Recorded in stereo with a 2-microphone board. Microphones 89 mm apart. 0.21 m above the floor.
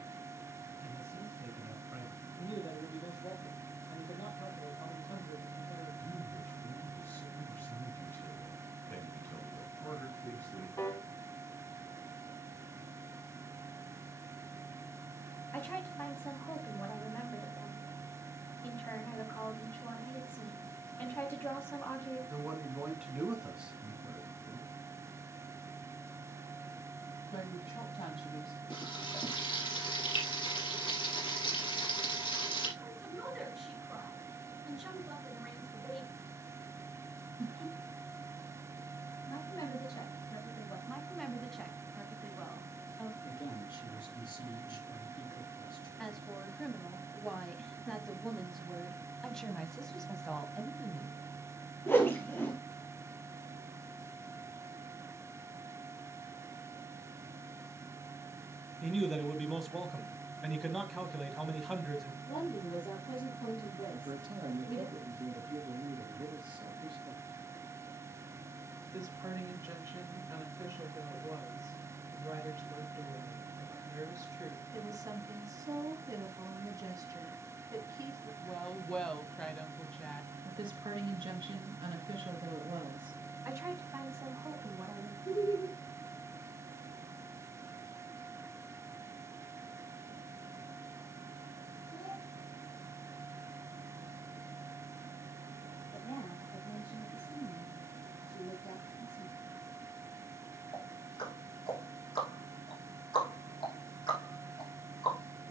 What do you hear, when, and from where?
0.8 s a man speaking: 30° right (ahead or behind), 2 m
2.4 s a man speaking: 65° left (ahead or behind), 4.5 m
6.0 s a man speaking: 25° left (ahead or behind), 2.5 m
10.8 s a piano: 35° left (ahead or behind), 1.3 m
15.5 s a woman speaking: 25° left (ahead or behind), 1.4 m
22.3 s a man speaking: 10° right (ahead or behind), 1.5 m
27.3 s a woman speaking: 80° left, 7 m
28.7 s frying: 75° left (ahead or behind), 4 m
32.8 s a woman speaking: 5° right (ahead or behind), 3 m
37.4 s laughter: 5° right (ahead or behind), 1.2 m
39.3 s a woman speaking: 50° left (ahead or behind), 4.5 m
40.9 s a woman speaking: 5° left (ahead or behind), 1.4 m
43.2 s a man speaking: 65° left (ahead or behind), 3 m
46.0 s a woman speaking: 5° left (ahead or behind), 1.1 m
49.2 s a woman speaking: 5° left (ahead or behind), 1.0 m
51.9 s a whoosh: 25° left (ahead or behind), 1.6 m
58.8 s a man speaking: centre (ahead or behind), 1.1 m
62.3 s a woman speaking: 80° left, 5 m
63.9 s a man speaking: 65° right (ahead or behind), 2.5 m
68.8 s a woman speaking: 35° right (ahead or behind), 3 m
74.7 s a woman speaking: 40° right (ahead or behind), 1.5 m
78.4 s a woman speaking: 10° left (ahead or behind), 1.0 m
80.5 s a woman speaking: 65° right (ahead or behind), 2.5 m
83.5 s a woman speaking: 35° right (ahead or behind), 1.2 m
85.2 s laughter: 75° left (ahead or behind), 5 m
91.9 s a child speaking: 65° left (ahead or behind), 3.5 m
95.9 s a woman speaking: 65° left (ahead or behind), 3.5 m
100.7 s ticking: 75° left (ahead or behind), 4 m